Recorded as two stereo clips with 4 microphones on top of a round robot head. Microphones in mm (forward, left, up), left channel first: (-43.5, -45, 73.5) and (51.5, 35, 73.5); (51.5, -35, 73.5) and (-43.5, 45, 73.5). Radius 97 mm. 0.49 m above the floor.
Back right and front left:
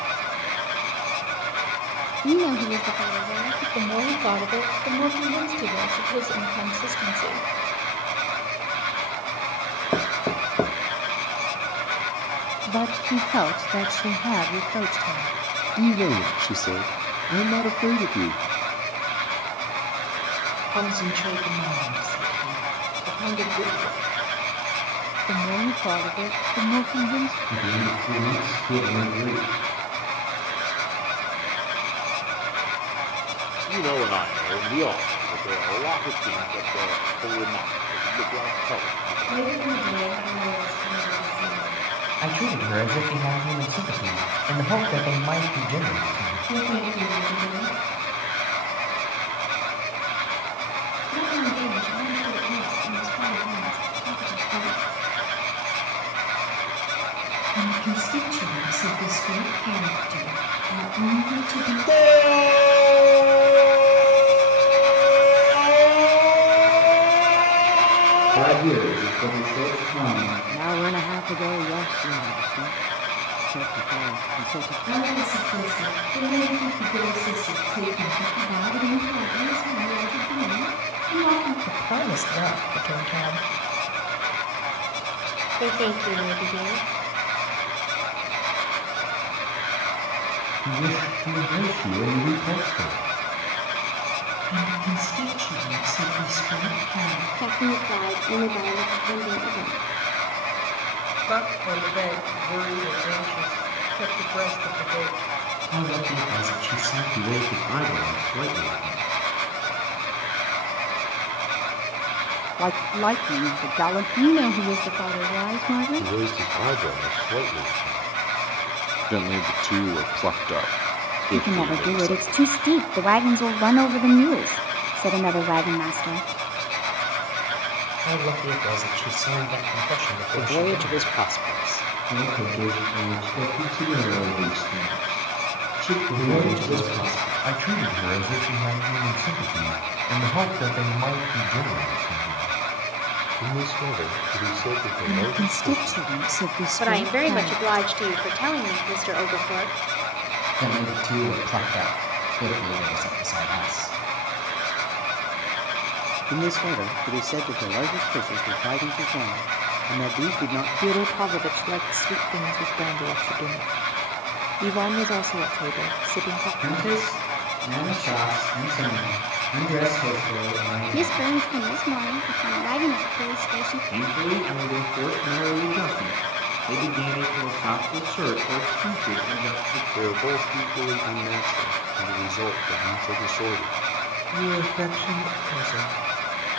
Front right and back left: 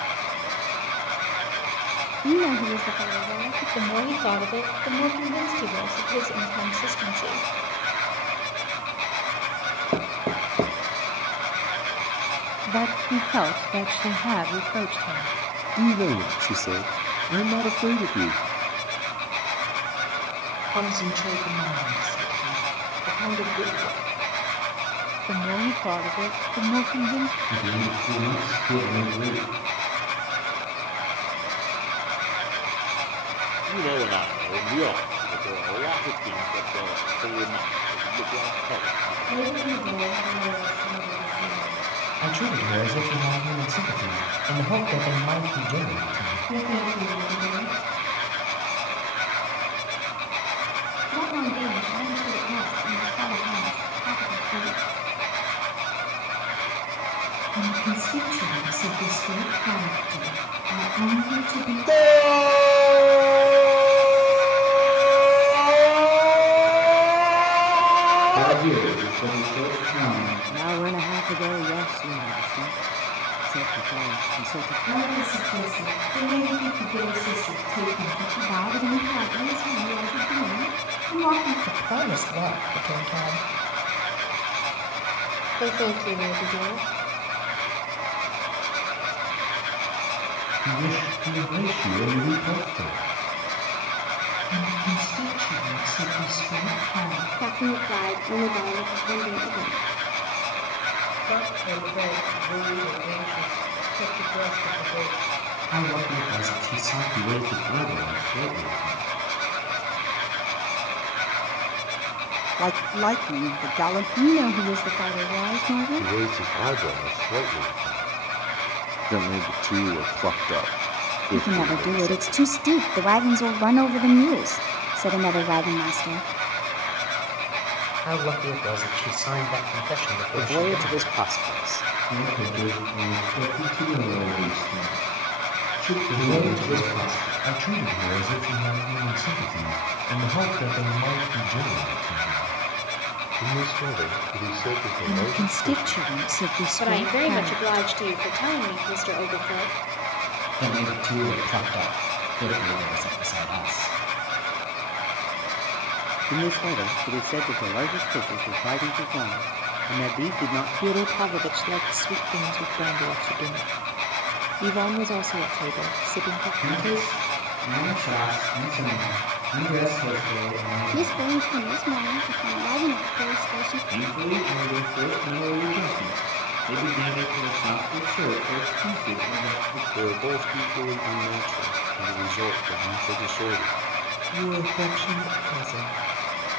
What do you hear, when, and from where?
2.2 s a woman speaking: 155° right, 1.2 m; by 3.6 s 170° right, 1.8 m
3.8 s a woman speaking: 5° right, 2 m
9.9 s knocking: 145° left, 1.1 m
12.7 s a woman speaking: 155° right, 1.1 m
15.8 s a man speaking: 170° right, 1.2 m
20.7 s a woman speaking: 85° left, 3 m
25.3 s a woman speaking: 145° right, 0.7 m
27.5 s a man speaking: 90° right, 5.5 m
33.7 s a man speaking: 145° left, 1.2 m
39.3 s a woman speaking: 85° left, 9 m
42.2 s a man speaking: 115° left, 4.5 m
46.5 s a woman speaking: straight behind, 8 m
51.1 s a woman speaking: 120° right, 5.5 m
57.5 s a woman speaking: 65° left, 6 m
61.9 s a shout: 125° right, 2.0 m
68.3 s a man speaking: 65° right, 9 m
70.5 s a woman speaking: 160° left, 0.9 m
74.9 s a woman speaking: 105° left, 8 m
78.4 s a woman speaking: 30° left, 5 m
81.7 s a woman speaking: 175° right, 3 m
85.6 s a woman speaking: 20° left, 2.5 m
90.7 s a man speaking: 110° left, 3 m
94.5 s a woman speaking: 10° left, 5.5 m
97.4 s a woman speaking: 105° right, 2.0 m
101.3 s a woman speaking: 55° right, 3 m
105.7 s a man speaking: 75° left, 4.5 m
107.2 s a man speaking: 120° left, 5.5 m
112.6 s a woman speaking: 75° right, 0.7 m
114.2 s a woman speaking: 155° left, 1.3 m
116.0 s a man speaking: 80° left, 1.8 m
119.1 s a man speaking: 125° left, 0.9 m
121.3 s a woman speaking: 105° left, 0.9 m
128.1 s a man speaking: 60° left, 3 m
130.4 s a man speaking: 160° right, 1.1 m
132.1 s a man speaking: 50° right, 7 m
136.1 s a man speaking: 80° left, 8 m
137.4 s a man speaking: 35° right, 3.5 m
143.4 s a man speaking: 5° left, 2.5 m
145.1 s a woman speaking: 60° left, 0.9 m
146.8 s a woman speaking: 40° right, 1.9 m
150.6 s a man speaking: 100° left, 4.5 m
156.3 s a man speaking: 20° left, 1.1 m
160.8 s a woman speaking: 110° left, 1.0 m
166.6 s a man speaking: 130° left, 9.5 m
170.9 s a woman speaking: 145° left, 1.1 m
173.9 s a man speaking: 125° left, 5 m
179.9 s a man speaking: 165° left, 1.4 m
184.3 s a woman speaking: 115° left, 2.5 m